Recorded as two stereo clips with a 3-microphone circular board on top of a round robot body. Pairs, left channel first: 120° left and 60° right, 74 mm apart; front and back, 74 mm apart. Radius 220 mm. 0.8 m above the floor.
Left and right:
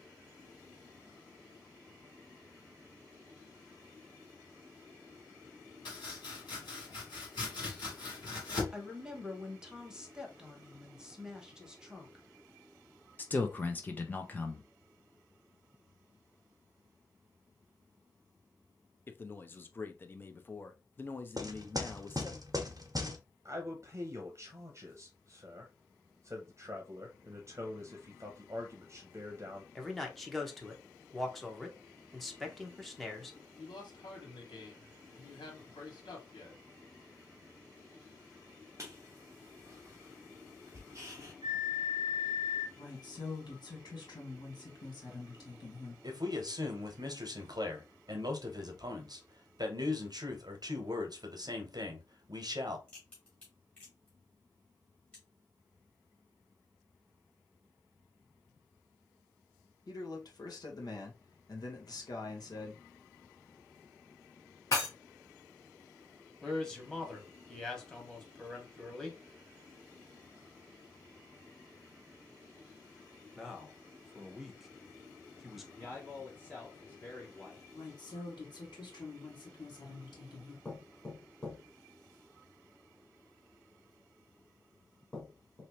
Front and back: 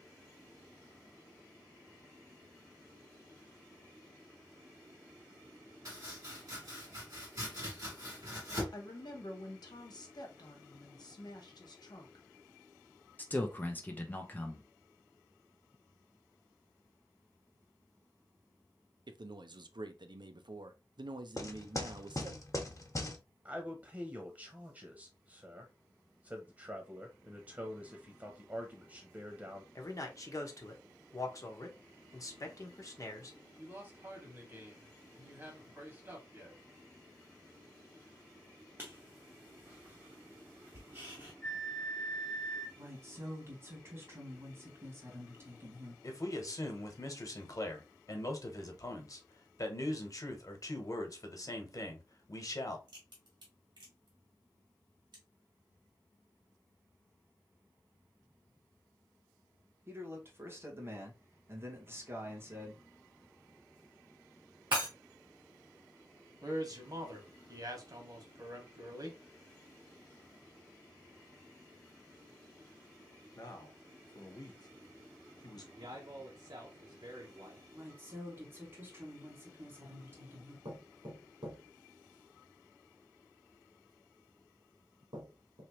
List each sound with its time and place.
5.8 s chopping: 135° left, 1.8 m
8.7 s a woman speaking: 20° left, 1.2 m
13.2 s a man speaking: 60° left, 0.8 m
19.1 s a man speaking: straight behind, 0.6 m
21.4 s knocking: 35° right, 1.1 m
23.4 s a man speaking: 115° right, 0.9 m
29.8 s a man speaking: 35° left, 1.1 m
33.6 s a man speaking: 120° left, 2 m
38.8 s writing: 120° right, 0.6 m
41.4 s a flute: 75° right, 0.8 m
42.8 s a woman speaking: 130° left, 2.5 m
46.0 s a man speaking: 35° right, 1.2 m
52.9 s a crack: 165° right, 1.5 m
59.9 s a man speaking: 130° left, 1.5 m
64.7 s breaking glass: 170° left, 0.6 m
66.4 s a man speaking: 160° right, 1.7 m
73.3 s a man speaking: 30° left, 1.2 m
75.8 s a man speaking: 175° right, 1.1 m
77.7 s a woman speaking: 120° left, 2 m
80.7 s knocking: 165° right, 1.7 m